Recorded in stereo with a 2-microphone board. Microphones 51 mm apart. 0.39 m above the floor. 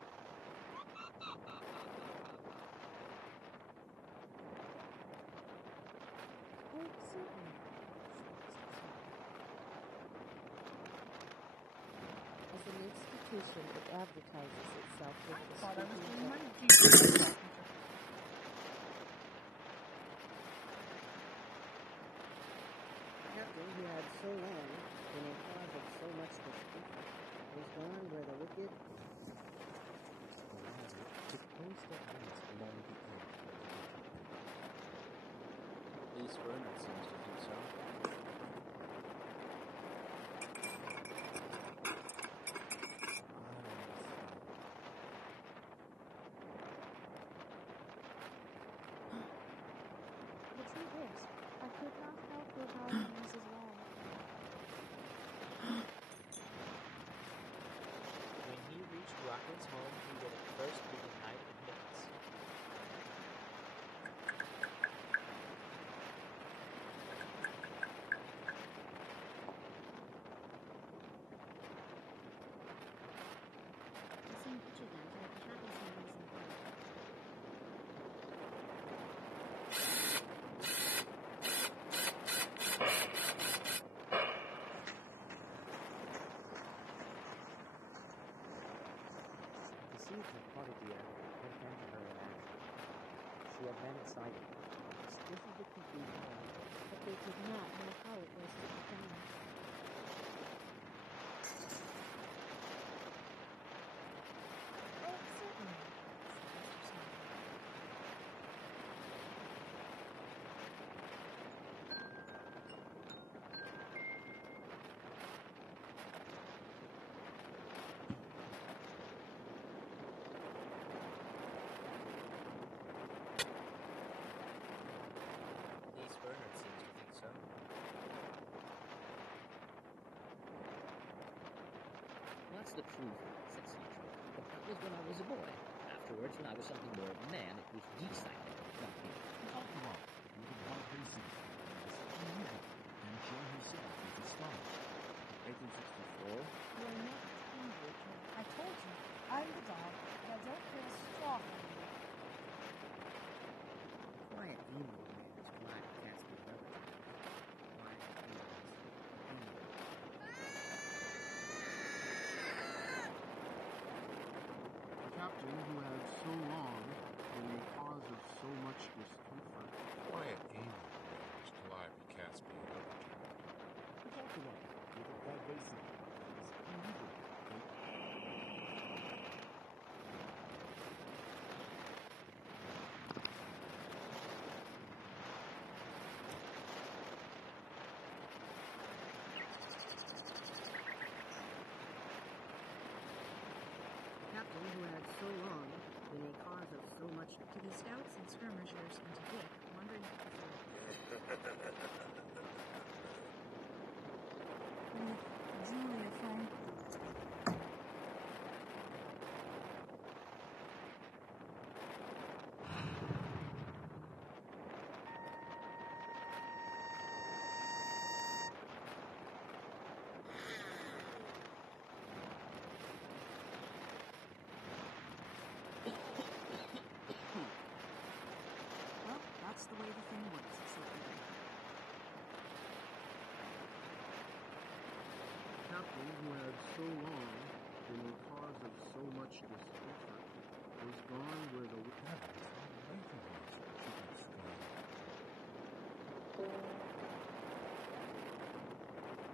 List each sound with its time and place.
0.7 s a scream: 15° right (ahead or behind)
6.7 s a woman speaking: 65° right (ahead or behind)
12.5 s a woman speaking: 80° right
15.3 s a woman speaking: 35° left (ahead or behind)
16.7 s breaking glass: 65° left (ahead or behind)
23.2 s a man speaking: 75° right (ahead or behind)
28.9 s running footsteps: 85° right
30.4 s a man speaking: 85° right
34.1 s a cupboard door: 60° left (ahead or behind)
36.1 s a man speaking: 5° left (ahead or behind)
38.0 s running footsteps: 65° right (ahead or behind); by 40.2 s 70° right (ahead or behind)
40.4 s cutlery clinking: 45° right (ahead or behind)
43.3 s a man speaking: 60° right (ahead or behind)
49.1 s a gasp: 25° left (ahead or behind)
50.5 s a woman speaking: 50° right (ahead or behind)
52.9 s a gasp: 35° left (ahead or behind)
56.1 s a bicycle bell: 15° left (ahead or behind)
58.4 s a man speaking: 20° left (ahead or behind)
64.0 s tapping: 45° left (ahead or behind)
69.5 s a thud: 70° left (ahead or behind)
74.3 s a woman speaking: 15° left (ahead or behind)
79.7 s a drill: 35° right (ahead or behind)
82.8 s a gunshot: 45° right (ahead or behind)
84.7 s footsteps: 40° right (ahead or behind); by 89.7 s 65° right (ahead or behind)
89.8 s a man speaking: 50° right (ahead or behind)
95.3 s a man speaking: 55° right (ahead or behind)
96.9 s a woman speaking: 50° right (ahead or behind)
101.4 s breaking glass: 25° right (ahead or behind)
105.0 s a woman speaking: 20° right (ahead or behind)
111.5 s a chime: 70° right (ahead or behind)
118.1 s an explosion: 25° left (ahead or behind)
123.4 s chopping: 10° left (ahead or behind)
125.9 s a man speaking: 25° right (ahead or behind)
132.5 s a man speaking: 20° left (ahead or behind)
139.4 s a man speaking: 30° left (ahead or behind)
145.4 s a man speaking: 35° left (ahead or behind)
146.8 s a woman speaking: 10° left (ahead or behind)
148.4 s a woman speaking: 65° left (ahead or behind)
154.1 s a man speaking: 50° right (ahead or behind)
160.2 s a shout: 10° right (ahead or behind)
165.0 s a man speaking: 25° right (ahead or behind)
169.8 s a man speaking: centre (ahead or behind)
174.1 s a man speaking: 25° left (ahead or behind)
177.7 s breathing: 45° left (ahead or behind)
183.1 s breathing: 85° left
186.3 s a cupboard door: 5° right (ahead or behind)
189.3 s a bird: 70° left (ahead or behind)
194.2 s a man speaking: 35° left (ahead or behind)
197.5 s a woman speaking: 10° right (ahead or behind)
200.7 s laughter: 35° left (ahead or behind)
204.9 s a woman speaking: 70° right (ahead or behind)
206.6 s a sliding door: 60° right (ahead or behind)
212.6 s a whoosh: 25° left (ahead or behind)
215.1 s a trumpet: 75° right (ahead or behind)
220.2 s a blender: centre (ahead or behind)
225.8 s a cough: centre (ahead or behind)
229.1 s a woman speaking: 55° right (ahead or behind)
235.6 s a man speaking: 25° right (ahead or behind)
242.0 s a man speaking: 55° left (ahead or behind)
246.4 s a piano: 5° right (ahead or behind)